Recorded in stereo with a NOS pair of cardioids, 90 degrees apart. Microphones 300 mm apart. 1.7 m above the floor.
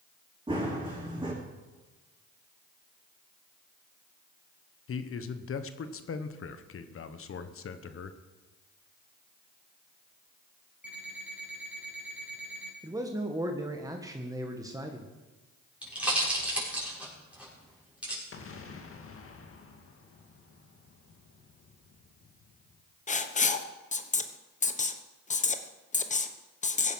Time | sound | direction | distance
0.5 | running footsteps | 15° right | 6.5 m
4.9 | a man speaking | 45° left | 1.2 m
10.8 | an alarm clock | 5° right | 6 m
12.8 | a man speaking | 10° right | 1.7 m
15.8 | a pop | 5° right | 6 m
18.3 | an explosion | 45° left | 2 m
23.1 | writing | 25° left | 1.1 m